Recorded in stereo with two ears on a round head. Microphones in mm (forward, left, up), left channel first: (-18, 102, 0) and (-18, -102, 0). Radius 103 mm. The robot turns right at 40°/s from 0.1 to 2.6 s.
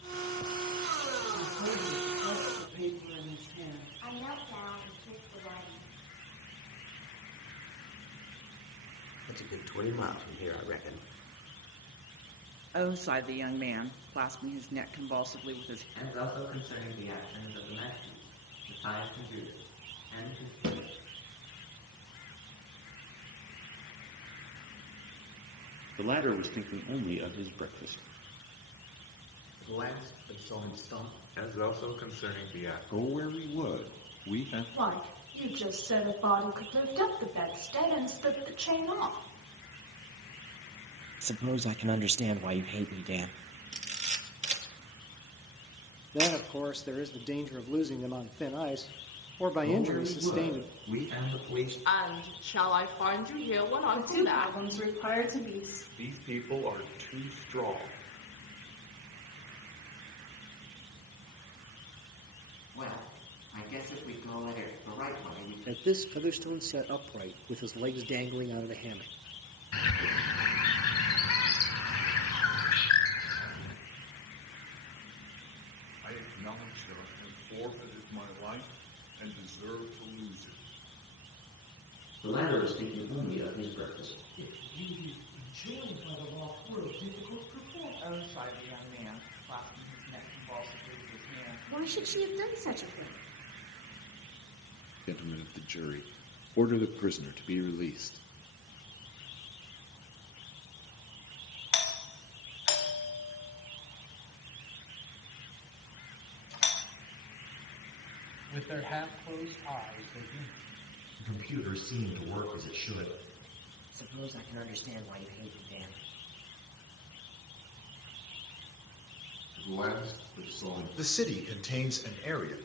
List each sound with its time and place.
1.3 s a woman speaking: 110° right, 5 m; by 3.9 s 60° right, 5 m
4.0 s a woman speaking: 20° left (ahead or behind), 6.5 m
9.3 s a man speaking: 70° left (ahead or behind), 2 m
12.7 s a woman speaking: 45° right (ahead or behind), 0.9 m
15.9 s a man speaking: 20° left (ahead or behind), 7.5 m
20.6 s a thud: 55° right (ahead or behind), 3.5 m
26.0 s a man speaking: 35° right (ahead or behind), 1.5 m
29.6 s a man speaking: 50° left (ahead or behind), 2.5 m
31.4 s a man speaking: 45° left (ahead or behind), 2.0 m
32.9 s a man speaking: 30° left (ahead or behind), 1.2 m
34.7 s a woman speaking: 75° right (ahead or behind), 3.5 m
41.2 s a man speaking: 30° right (ahead or behind), 0.7 m
43.7 s a camera shutter: 30° right (ahead or behind), 3 m
46.1 s a man speaking: centre (ahead or behind), 1.0 m
49.6 s a man speaking: 40° right (ahead or behind), 6 m
51.9 s a woman speaking: 50° left (ahead or behind), 2 m
53.9 s a woman speaking: 10° left (ahead or behind), 3.5 m
55.9 s a man speaking: 30° right (ahead or behind), 2.5 m
62.7 s a man speaking: 40° left (ahead or behind), 5.5 m
65.7 s a man speaking: 40° right (ahead or behind), 0.9 m
69.7 s a bird: 65° left (ahead or behind), 3.5 m
76.0 s a man speaking: 50° right (ahead or behind), 3 m
82.2 s a man speaking: 20° left (ahead or behind), 9.5 m
84.4 s a man speaking: 20° left (ahead or behind), 6.5 m
88.0 s a woman speaking: 20° right (ahead or behind), 4 m
91.7 s a woman speaking: 70° right (ahead or behind), 2 m
95.1 s a man speaking: 40° left (ahead or behind), 0.8 m
101.7 s a doorbell: 45° left (ahead or behind), 2 m
108.5 s a man speaking: 5° right (ahead or behind), 2.5 m
111.2 s a man speaking: 80° right, 8.5 m
113.9 s a man speaking: 45° right (ahead or behind), 3.5 m
119.6 s a man speaking: 25° left (ahead or behind), 9 m
121.0 s a man speaking: centre (ahead or behind), 2.5 m